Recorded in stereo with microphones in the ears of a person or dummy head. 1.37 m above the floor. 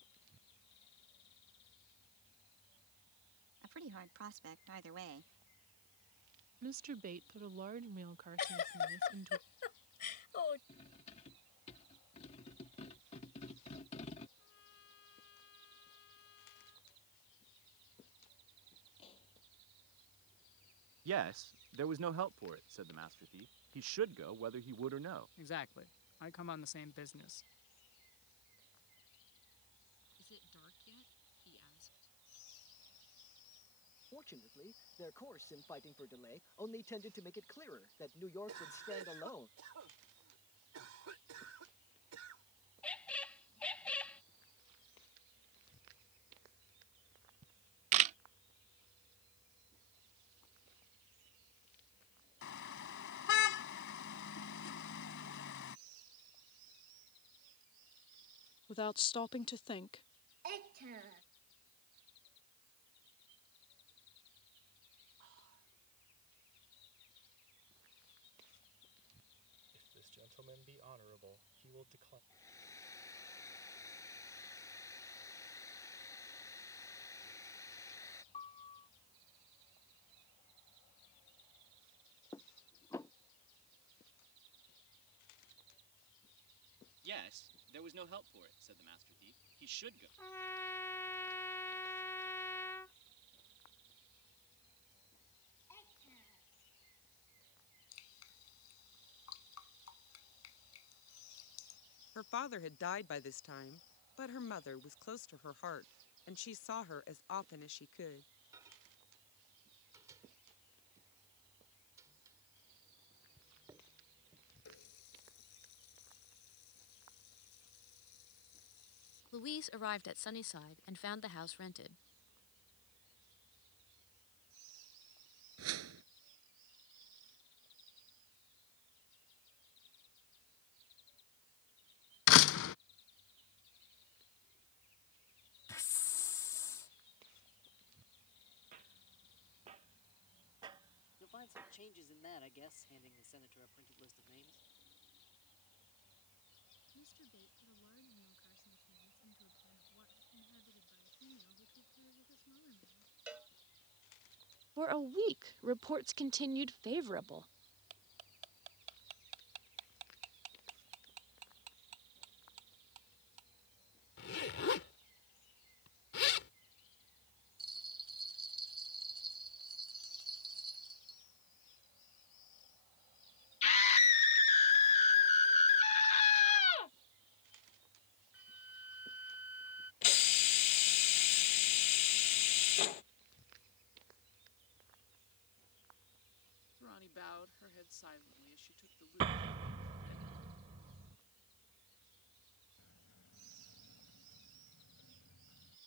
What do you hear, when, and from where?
3.6 s a woman speaking: 70° right (ahead or behind)
6.6 s a woman speaking: 40° right (ahead or behind)
8.4 s a giggle: 50° left (ahead or behind)
10.7 s cutlery clinking: 35° left (ahead or behind)
14.4 s a trumpet: 65° left (ahead or behind)
19.0 s a pop: 30° left (ahead or behind)
21.1 s a man speaking: 80° right
25.4 s a woman speaking: 60° left (ahead or behind)
30.2 s a woman speaking: 65° left (ahead or behind)
34.1 s a man speaking: 15° left (ahead or behind)
38.5 s a cough: 90° right
42.8 s a squeak: 5° left (ahead or behind)
47.4 s a camera shutter: 40° right (ahead or behind)
52.4 s a car horn: 65° left (ahead or behind)
58.7 s a woman speaking: 25° left (ahead or behind)
60.4 s a child speaking: 45° right (ahead or behind)
65.2 s whispering: 65° right (ahead or behind)
69.7 s a man speaking: 35° right (ahead or behind)
72.3 s a hair dryer: 15° left (ahead or behind)
78.3 s a piano: 35° left (ahead or behind)
82.3 s dishes clattering: 15° left (ahead or behind)
87.0 s a man speaking: 60° right (ahead or behind)
90.2 s a trumpet: 10° left (ahead or behind)
95.7 s a child speaking: 15° left (ahead or behind)
97.9 s dripping: 85° left
102.2 s a woman speaking: 65° left (ahead or behind)
108.5 s a microwave: 20° right (ahead or behind)
114.7 s a running tap: 80° left
119.3 s a woman speaking: 70° left (ahead or behind)
125.6 s a whoosh: 85° right
132.3 s a door slam: 70° left (ahead or behind)
135.7 s a hiss: 15° left (ahead or behind)
138.7 s footsteps: 45° right (ahead or behind); by 141.8 s 10° right (ahead or behind)
141.2 s a man speaking: 40° left (ahead or behind)
146.9 s a woman speaking: 90° left
153.3 s a cowbell: 5° right (ahead or behind)
154.8 s a woman speaking: 20° right (ahead or behind)
157.9 s cutlery clinking: 40° right (ahead or behind)
164.2 s a zipper: 60° left (ahead or behind)
167.6 s a bell: 25° right (ahead or behind)
173.6 s a scream: 35° left (ahead or behind)
178.3 s a flute: 10° right (ahead or behind)
180.0 s a hiss: 30° left (ahead or behind)
186.8 s a woman speaking: 75° left (ahead or behind)
189.2 s an explosion: 25° right (ahead or behind)
192.8 s a sliding door: 75° left (ahead or behind)